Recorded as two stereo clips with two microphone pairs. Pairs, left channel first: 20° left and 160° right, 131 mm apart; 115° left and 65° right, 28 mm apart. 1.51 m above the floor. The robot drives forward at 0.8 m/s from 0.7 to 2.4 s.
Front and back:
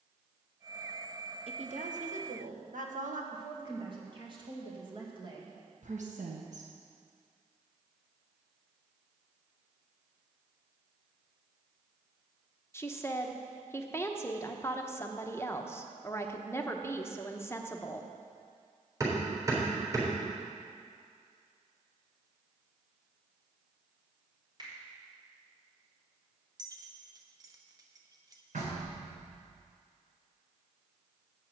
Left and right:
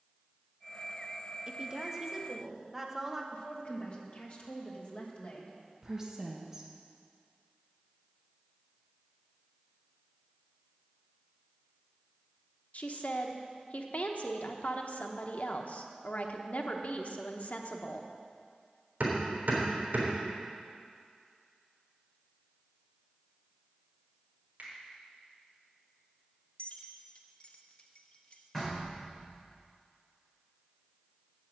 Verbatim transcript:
If he does, he's a fool. That's all after Fortcombat has catched hold of his left leg. Percent. She said, "He fancied I thought of somebody else, or I could never be so insensible."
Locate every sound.
1.5 s a woman speaking: 125° right, 0.8 m; by 3.2 s 150° right, 1.4 m
3.3 s a woman speaking: 150° left, 2 m
5.8 s a woman speaking: 140° right, 1.2 m
12.7 s a woman speaking: 90° left, 0.9 m
19.0 s hammering: 95° right, 3.5 m
24.6 s a finger snap: 110° right, 4 m
26.6 s keys jangling: 145° left, 1.1 m
28.5 s knocking: 165° right, 5 m